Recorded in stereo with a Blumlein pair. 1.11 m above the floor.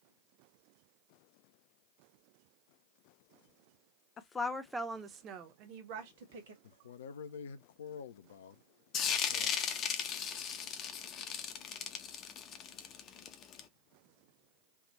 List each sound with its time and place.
4.2 s a woman speaking: 25° left, 0.6 m; by 6.5 s 60° right, 1.3 m
6.6 s a man speaking: 60° left, 0.5 m
8.9 s frying: 30° left, 0.6 m